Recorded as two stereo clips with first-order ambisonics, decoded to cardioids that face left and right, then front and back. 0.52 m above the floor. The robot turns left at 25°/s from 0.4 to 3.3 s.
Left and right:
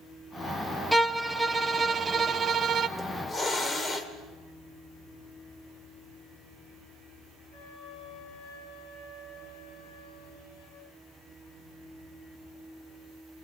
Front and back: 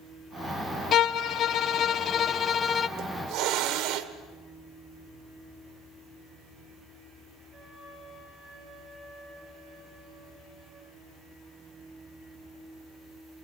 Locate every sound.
0.9 s a violin: straight ahead, 0.7 m; by 2.9 s 50° right, 0.7 m
3.0 s a hiss: 170° left, 1.4 m; by 4.1 s 165° left, 1.4 m
7.5 s a flute: 100° left, 8.5 m